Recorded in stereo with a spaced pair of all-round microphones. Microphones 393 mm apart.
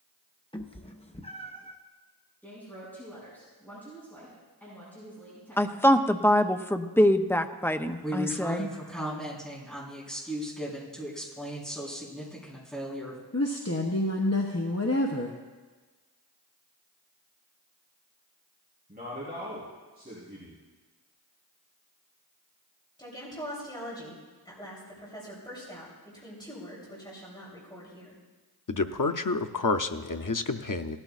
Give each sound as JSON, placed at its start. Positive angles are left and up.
{"t": 0.5, "sound": "a cat meowing", "side_deg": 15, "distance_m": 0.8}
{"t": 2.4, "sound": "a woman speaking", "side_deg": 5, "distance_m": 5.5}
{"t": 5.6, "sound": "a woman speaking", "side_deg": 5, "distance_m": 0.5}
{"t": 8.0, "sound": "a woman speaking", "side_deg": 0, "distance_m": 4.0}
{"t": 13.3, "sound": "a woman speaking", "side_deg": 40, "distance_m": 0.9}
{"t": 18.9, "sound": "a man speaking", "side_deg": -25, "distance_m": 3.5}
{"t": 23.0, "sound": "a woman speaking", "side_deg": 10, "distance_m": 3.5}
{"t": 28.7, "sound": "a man speaking", "side_deg": 55, "distance_m": 0.6}